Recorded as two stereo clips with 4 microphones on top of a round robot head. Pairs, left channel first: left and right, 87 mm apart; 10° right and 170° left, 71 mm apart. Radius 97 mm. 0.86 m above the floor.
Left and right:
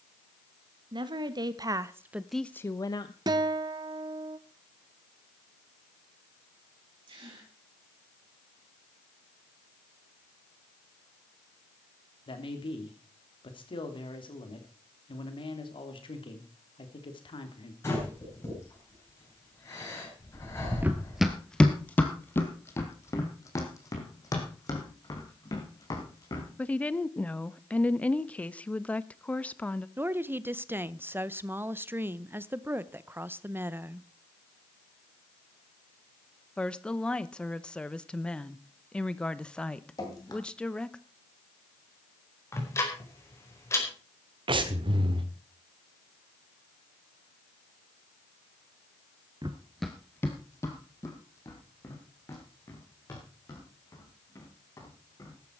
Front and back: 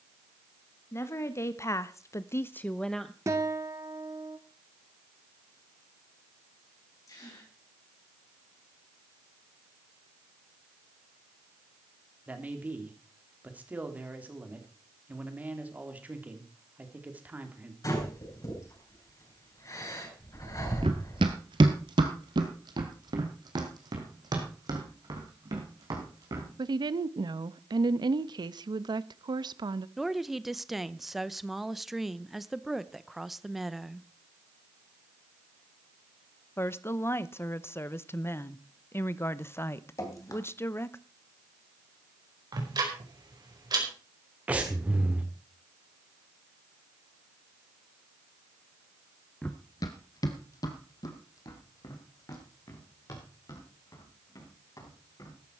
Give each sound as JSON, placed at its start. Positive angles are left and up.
{"t": 0.9, "sound": "a woman speaking", "azimuth_deg": -60, "distance_m": 1.7}
{"t": 3.3, "sound": "a guitar", "azimuth_deg": -130, "distance_m": 0.6}
{"t": 7.1, "sound": "a gasp", "azimuth_deg": -55, "distance_m": 6.0}
{"t": 12.3, "sound": "a man speaking", "azimuth_deg": 105, "distance_m": 3.0}
{"t": 17.8, "sound": "breathing", "azimuth_deg": 30, "distance_m": 8.5}
{"t": 20.8, "sound": "running footsteps", "azimuth_deg": -155, "distance_m": 1.1}
{"t": 26.6, "sound": "a woman speaking", "azimuth_deg": 165, "distance_m": 0.8}
{"t": 30.0, "sound": "a woman speaking", "azimuth_deg": -105, "distance_m": 0.8}
{"t": 36.6, "sound": "a woman speaking", "azimuth_deg": 20, "distance_m": 0.9}
{"t": 40.0, "sound": "dripping", "azimuth_deg": 35, "distance_m": 3.0}
{"t": 42.5, "sound": "ticking", "azimuth_deg": 145, "distance_m": 4.5}
{"t": 44.5, "sound": "breathing", "azimuth_deg": -115, "distance_m": 1.6}
{"t": 49.4, "sound": "running footsteps", "azimuth_deg": -90, "distance_m": 0.8}